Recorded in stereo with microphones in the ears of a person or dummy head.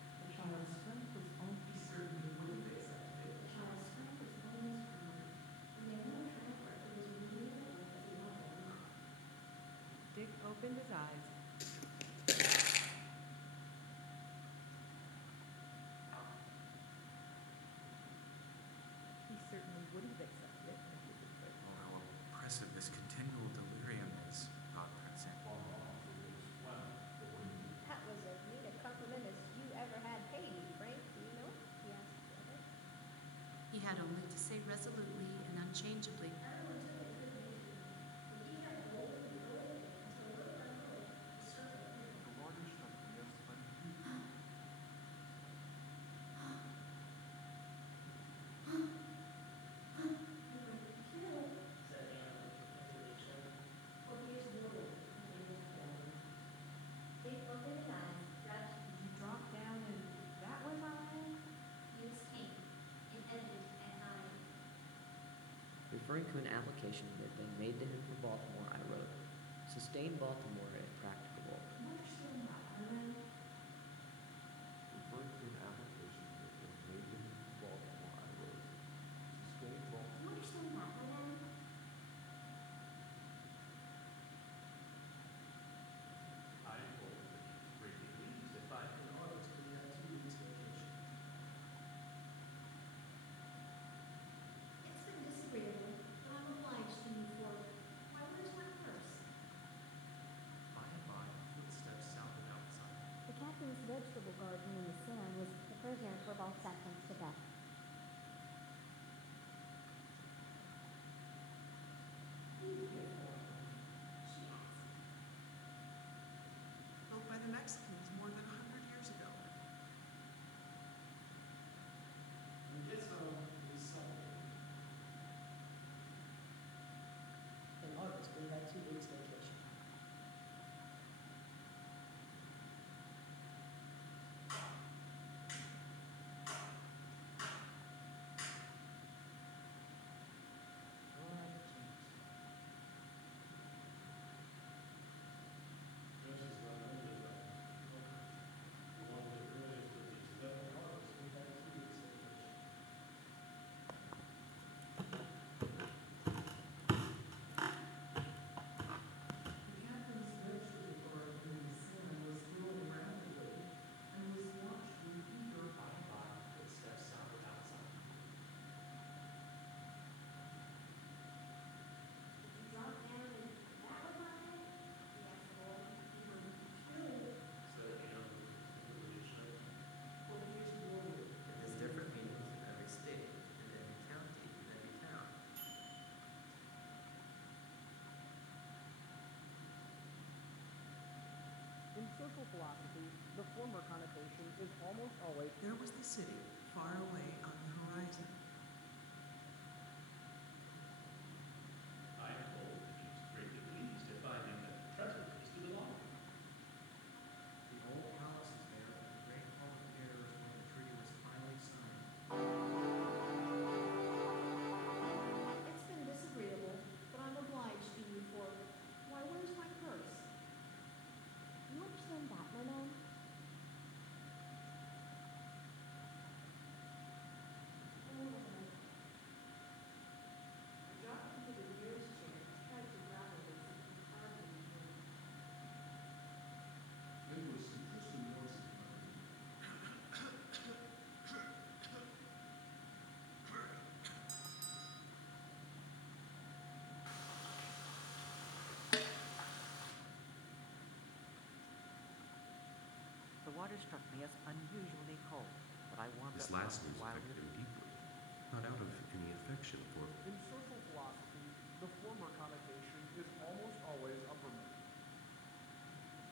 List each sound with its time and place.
0.2 s a woman speaking: 30° left (ahead or behind), 3 m; by 1.6 s 10° left (ahead or behind), 2 m
1.6 s a woman speaking: 85° right, 7.5 m
3.4 s a woman speaking: 60° left (ahead or behind), 5 m
10.1 s a woman speaking: 30° right (ahead or behind), 0.9 m
11.6 s a pop: 50° left (ahead or behind), 1.1 m
16.1 s a thud: 50° left (ahead or behind), 3 m
19.3 s a woman speaking: 40° left (ahead or behind), 0.6 m
21.6 s a man speaking: 85° right, 1.0 m
25.4 s a man speaking: 25° right (ahead or behind), 7.5 m
27.8 s a woman speaking: 15° left (ahead or behind), 1.8 m
33.7 s a woman speaking: 70° right (ahead or behind), 0.9 m
36.4 s a woman speaking: 90° left, 7 m
42.2 s a man speaking: 10° left (ahead or behind), 2.5 m
44.0 s a gasp: 90° right, 3.5 m
50.5 s a man speaking: 60° left (ahead or behind), 5 m
57.2 s a woman speaking: 15° left (ahead or behind), 7.5 m
58.9 s a woman speaking: 5° right (ahead or behind), 4 m
61.9 s a woman speaking: 85° left, 4.5 m
65.9 s a man speaking: 45° right (ahead or behind), 0.9 m
71.7 s a woman speaking: 75° right (ahead or behind), 4 m
74.9 s a man speaking: 20° right (ahead or behind), 2 m
80.2 s a woman speaking: 65° left (ahead or behind), 1.8 m
86.6 s a man speaking: 15° left (ahead or behind), 4 m
89.0 s a man speaking: 80° left, 2.5 m
94.8 s a woman speaking: 60° left (ahead or behind), 2.5 m
100.8 s a man speaking: 65° right (ahead or behind), 1.4 m
103.3 s a woman speaking: 25° left (ahead or behind), 0.8 m
105.7 s a woman speaking: 5° right (ahead or behind), 1.1 m
112.5 s a woman speaking: 55° left (ahead or behind), 4 m
117.1 s a woman speaking: 70° left (ahead or behind), 1.4 m
122.6 s a man speaking: 80° left, 6 m
127.8 s a man speaking: 30° right (ahead or behind), 2.5 m
134.5 s a clap: 70° left (ahead or behind), 8 m
141.1 s a man speaking: 20° right (ahead or behind), 1.6 m
146.2 s a man speaking: 80° right, 6.5 m
150.6 s a man speaking: 25° left (ahead or behind), 7.5 m
153.9 s a squeak: 20° right (ahead or behind), 0.9 m
159.7 s a woman speaking: 60° right (ahead or behind), 2.5 m
165.8 s a man speaking: 35° right (ahead or behind), 5.5 m
172.4 s a woman speaking: 20° left (ahead or behind), 6.5 m
176.1 s a man speaking: 85° right, 6 m
181.5 s a man speaking: 55° left (ahead or behind), 2.5 m
185.6 s a microwave: 75° right (ahead or behind), 6.5 m
191.9 s a man speaking: 20° left (ahead or behind), 0.6 m
195.6 s a woman speaking: 70° left (ahead or behind), 1.3 m
202.2 s a man speaking: 50° right (ahead or behind), 4 m
207.7 s a man speaking: 65° left (ahead or behind), 1.0 m
212.3 s a piano: 10° right (ahead or behind), 5 m
215.7 s a woman speaking: 5° left (ahead or behind), 3.5 m
221.7 s a woman speaking: 20° left (ahead or behind), 0.9 m
227.9 s a woman speaking: 15° left (ahead or behind), 6.5 m
230.9 s a woman speaking: 10° left (ahead or behind), 5.5 m
237.3 s a man speaking: 65° right (ahead or behind), 2 m
239.6 s a cough: 70° right (ahead or behind), 1.9 m
244.3 s a bell: 20° right (ahead or behind), 1.5 m
247.1 s frying: 20° left (ahead or behind), 3 m
248.9 s a snare drum: 25° left (ahead or behind), 0.9 m
253.4 s a man speaking: 10° right (ahead or behind), 0.8 m
256.3 s a man speaking: 60° left (ahead or behind), 0.7 m
260.2 s a man speaking: 10° right (ahead or behind), 1.6 m